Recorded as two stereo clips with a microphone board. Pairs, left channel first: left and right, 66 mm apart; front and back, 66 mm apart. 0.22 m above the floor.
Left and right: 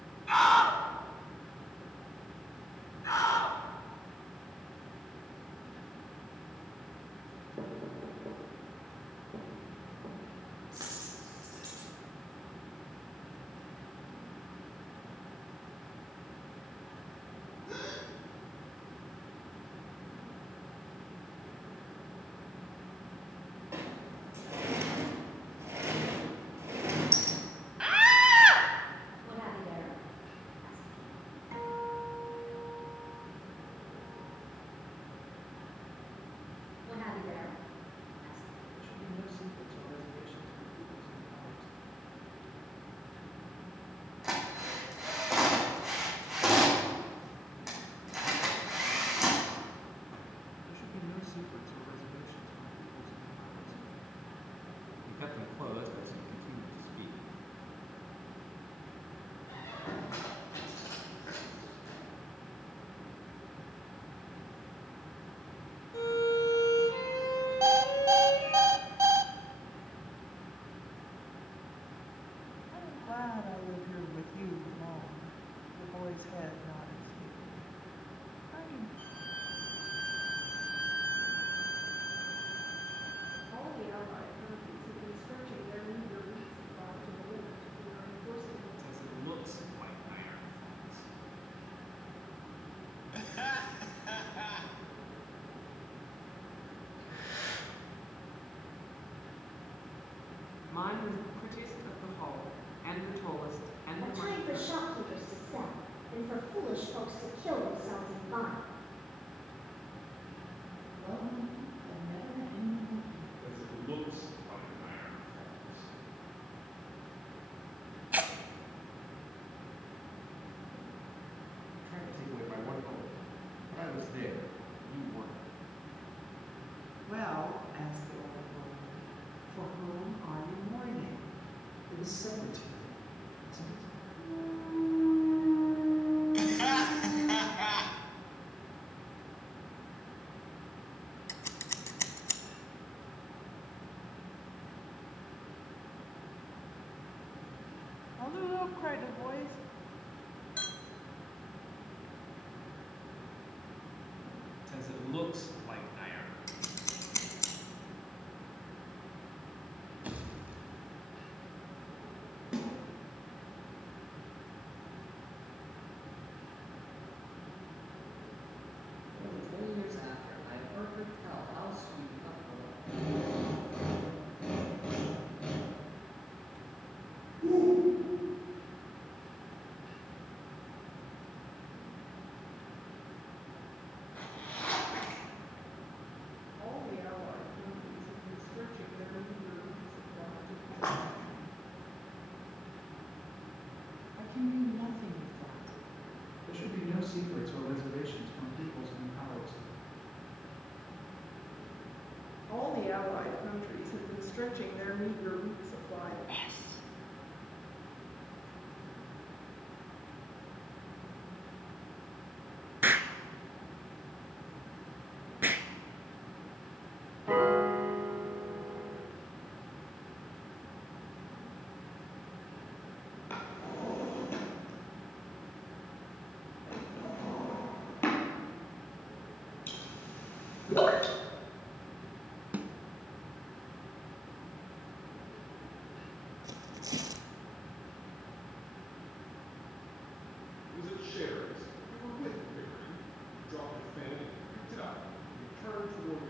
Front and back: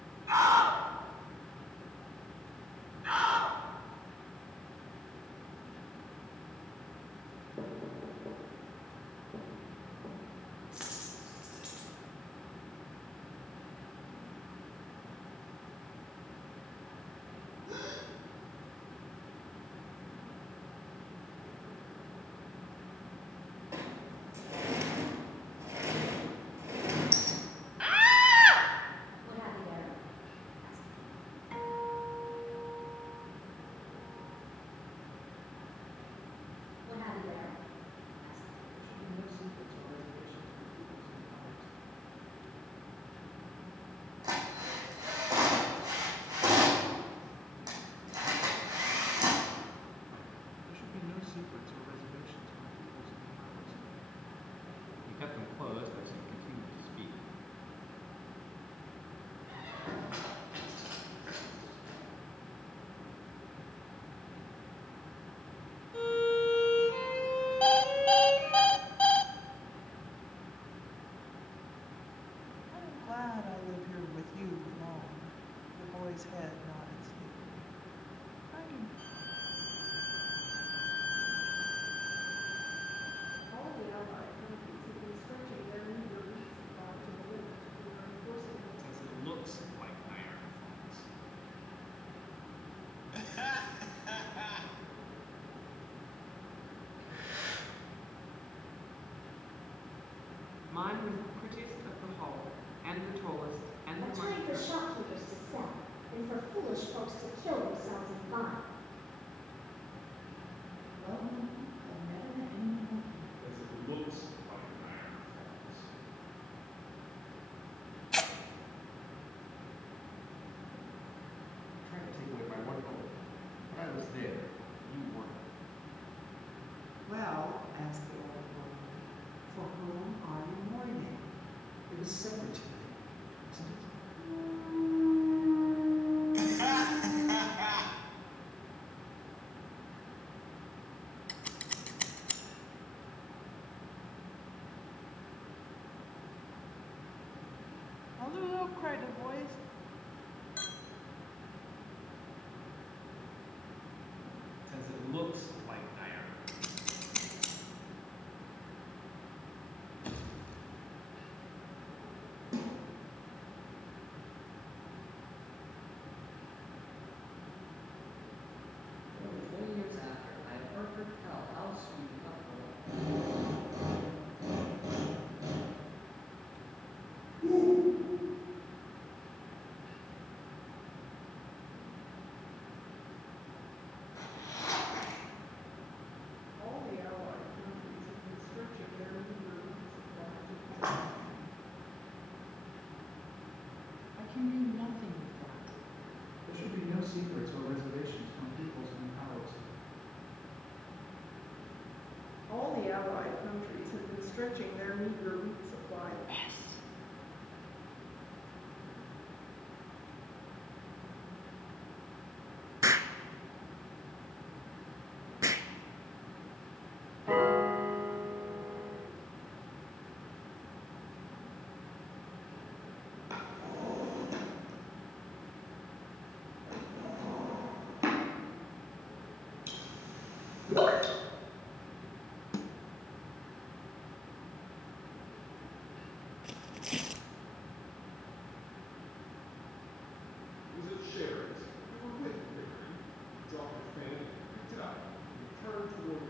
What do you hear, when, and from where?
0.3 s a scream: 170° left, 2.5 m
3.0 s a scream: 110° left, 2.5 m
7.6 s knocking: 115° right, 4.5 m
10.7 s a dropped coin: 105° right, 5 m
17.7 s a gasp: 170° left, 4 m
23.7 s a sliding door: 135° right, 1.7 m
27.8 s a scream: 140° right, 1.3 m
29.2 s a woman speaking: 150° right, 5.5 m
31.5 s a guitar: 110° right, 2.5 m
36.9 s a woman speaking: 165° right, 4.5 m
38.8 s a man speaking: 175° left, 5 m
44.2 s a drill: 175° right, 6.5 m
50.7 s a man speaking: 110° left, 2 m
55.1 s a man speaking: 120° right, 1.8 m
59.5 s a squeak: 120° left, 7.5 m
65.9 s a violin: 75° left, 1.3 m
67.6 s an alarm clock: 65° right, 0.5 m
72.7 s a woman speaking: 85° left, 1.1 m
79.0 s a violin: 50° left, 1.0 m
83.5 s a woman speaking: 20° right, 2 m
88.8 s a man speaking: 75° right, 2.5 m
93.1 s laughter: 55° left, 1.1 m
97.0 s breathing: 125° left, 6 m
100.7 s a woman speaking: 120° left, 2 m
104.0 s a woman speaking: 155° right, 7 m
111.0 s a woman speaking: 135° right, 3 m
113.4 s a man speaking: 145° right, 5.5 m
118.1 s tearing paper: 75° right, 0.8 m
121.8 s a man speaking: 50° right, 2 m
127.1 s a woman speaking: 155° right, 3 m
131.9 s a man speaking: 105° left, 4 m
134.2 s a clunk: 110° left, 1.0 m
136.3 s laughter: 165° left, 1.8 m
141.3 s scissors: 60° left, 0.6 m
148.2 s a woman speaking: 60° left, 1.1 m
150.6 s a clink: 40° left, 0.7 m
154.7 s a man speaking: 170° left, 1.6 m
156.5 s scissors: 75° left, 1.2 m
160.0 s a pop: 45° right, 1.2 m
162.5 s a snare drum: 165° right, 4 m
169.1 s a man speaking: 120° right, 4.5 m
172.9 s a drill: 165° left, 4 m
177.4 s a shout: 90° right, 3.5 m
184.2 s a zipper: 30° left, 2.5 m
186.6 s a woman speaking: 130° right, 3 m
190.7 s a splash: 135° left, 4.5 m
194.2 s a woman speaking: 115° right, 2.5 m
196.5 s a man speaking: 175° left, 6.5 m
202.5 s a woman speaking: 50° left, 3.5 m
206.3 s whispering: 45° left, 1.1 m
212.8 s an explosion: 145° right, 0.6 m
217.3 s a piano: 135° right, 0.6 m
223.3 s a drawer: 145° left, 4 m
229.7 s a pop: 140° left, 2.5 m
232.5 s a snare drum: 25° right, 0.7 m
236.4 s tearing paper: 95° right, 0.7 m
240.7 s a man speaking: 25° left, 3 m